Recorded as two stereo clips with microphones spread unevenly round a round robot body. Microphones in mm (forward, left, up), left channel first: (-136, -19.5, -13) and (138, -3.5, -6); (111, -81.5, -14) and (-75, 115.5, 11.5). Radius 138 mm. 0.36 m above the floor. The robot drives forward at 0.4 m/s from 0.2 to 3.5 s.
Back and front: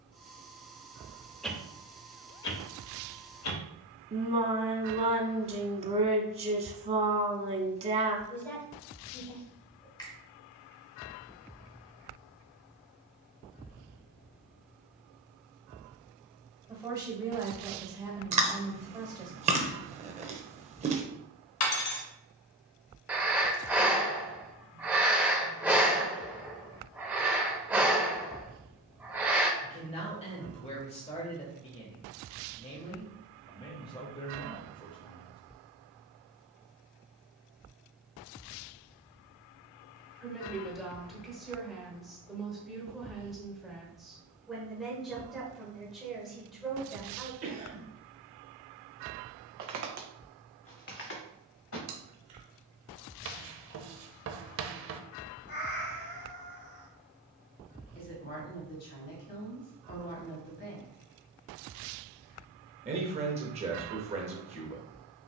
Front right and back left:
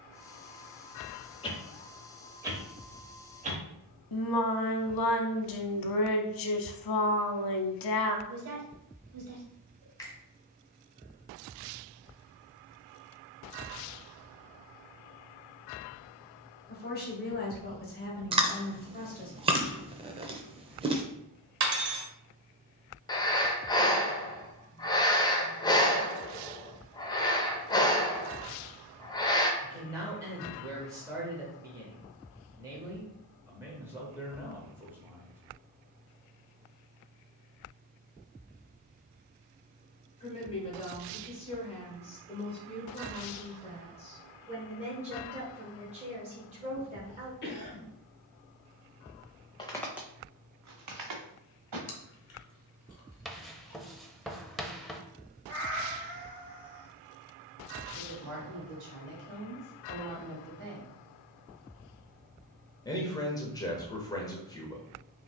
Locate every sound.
1.4 s a whoosh: 90° right, 0.6 m; by 3.6 s 160° right, 1.0 m
4.1 s singing: 65° right, 0.6 m
8.3 s a woman speaking: 105° left, 1.6 m
10.0 s a finger snap: 110° right, 1.0 m
16.7 s a woman speaking: 70° right, 1.3 m
18.3 s chewing: 65° left, 0.6 m
21.6 s cutlery clinking: straight behind, 0.7 m
23.1 s breathing: 75° right, 0.7 m
29.6 s a man speaking: 150° right, 1.0 m
33.5 s a man speaking: 145° right, 1.0 m
40.2 s a woman speaking: 85° right, 1.2 m
44.5 s a woman speaking: 95° left, 1.0 m
47.4 s a cough: 20° right, 1.9 m
49.6 s footsteps: 25° left, 1.3 m; by 51.8 s 150° left, 2.5 m
51.9 s chewing: 20° right, 1.2 m
53.2 s writing: 40° left, 0.5 m
55.5 s a cat meowing: 140° right, 1.2 m
58.0 s a woman speaking: 130° left, 1.7 m
62.9 s a man speaking: 15° right, 0.9 m